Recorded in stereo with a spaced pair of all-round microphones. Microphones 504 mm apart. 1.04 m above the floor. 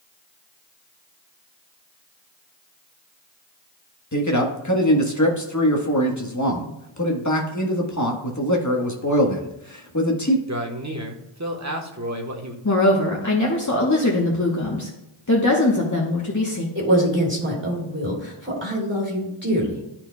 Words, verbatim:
Take it up, cut it into strips three or four inches long. Put it back into the pot with the liquor it was boiled in. With a tea drawing near, Phil asked Roy what he would... Moreover, I never saw a lizard in the Blue Gums, though dozens of them were to be seen. It was against my own will, for I love you dearly.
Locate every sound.
4.1 s a man speaking: 35° left (ahead or behind), 1.2 m
10.5 s a man speaking: 30° right (ahead or behind), 1.0 m
12.7 s a woman speaking: 35° left (ahead or behind), 1.0 m
16.8 s a man speaking: 20° right (ahead or behind), 3 m